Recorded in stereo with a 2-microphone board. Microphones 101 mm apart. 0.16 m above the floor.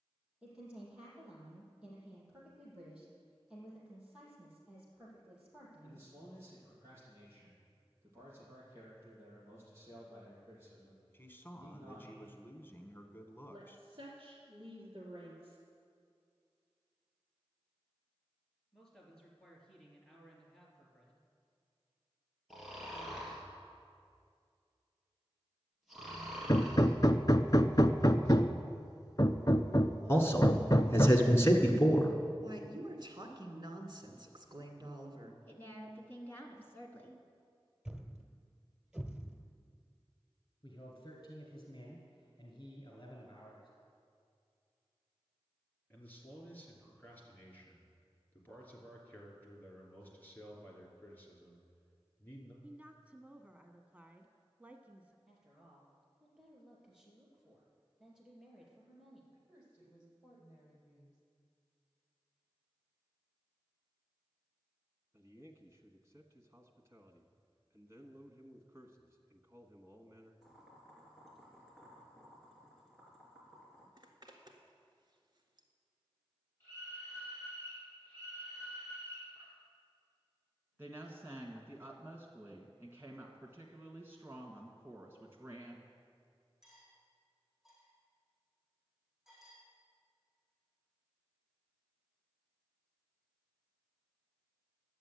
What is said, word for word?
It contained half a line, in a hand perfectly British, and with a conciseness as perfectly In Spartan. the slowness and procrastination, the parts of our character that are most assailed by that criticism She need saw that she not was losing her good Let looks. such leave the race. Most ovens require heating an hour and a half for bread. Also, as has been said before, Why, you are talking nonsense, exclaimed Oliver. It narrowed the thing down absurdly. We killed thirteen of his men, and he eleven of ours. In the slowness and procrastination, the parts of our character that are most assailed by their criticism need not He knocked him over, I replied, liking so. After all, what better luck could she look for than to be married for her money? First it was ordinary news. That a Yankee should accept his hospitality, and then load him with curses and call him all manner. They now sang with the utmost glee, and came out particularly strong on the chorus, which ran,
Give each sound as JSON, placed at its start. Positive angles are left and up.
{"t": 0.4, "sound": "a woman speaking", "side_deg": -10, "distance_m": 5.0}
{"t": 5.8, "sound": "a man speaking", "side_deg": -25, "distance_m": 5.0}
{"t": 11.1, "sound": "a man speaking", "side_deg": 20, "distance_m": 1.0}
{"t": 13.5, "sound": "a woman speaking", "side_deg": -45, "distance_m": 2.5}
{"t": 18.7, "sound": "a man speaking", "side_deg": 5, "distance_m": 3.5}
{"t": 22.5, "sound": "snoring", "side_deg": -5, "distance_m": 3.0}
{"t": 26.5, "sound": "hammering", "side_deg": 40, "distance_m": 0.6}
{"t": 30.1, "sound": "a man speaking", "side_deg": 25, "distance_m": 1.7}
{"t": 32.4, "sound": "a woman speaking", "side_deg": -45, "distance_m": 2.0}
{"t": 35.5, "sound": "a woman speaking", "side_deg": 20, "distance_m": 2.0}
{"t": 37.9, "sound": "a thud", "side_deg": -5, "distance_m": 1.1}
{"t": 40.6, "sound": "a man speaking", "side_deg": 40, "distance_m": 2.5}
{"t": 45.9, "sound": "a man speaking", "side_deg": 15, "distance_m": 3.0}
{"t": 52.6, "sound": "a woman speaking", "side_deg": -15, "distance_m": 1.1}
{"t": 55.3, "sound": "a woman speaking", "side_deg": -5, "distance_m": 4.5}
{"t": 59.3, "sound": "a woman speaking", "side_deg": 30, "distance_m": 5.0}
{"t": 65.1, "sound": "a man speaking", "side_deg": -30, "distance_m": 1.2}
{"t": 70.4, "sound": "boiling", "side_deg": 0, "distance_m": 3.0}
{"t": 74.0, "sound": "a zipper", "side_deg": -45, "distance_m": 1.6}
{"t": 76.6, "sound": "a scream", "side_deg": 20, "distance_m": 4.0}
{"t": 80.8, "sound": "a woman speaking", "side_deg": -25, "distance_m": 1.5}
{"t": 86.6, "sound": "cutlery clinking", "side_deg": -5, "distance_m": 5.5}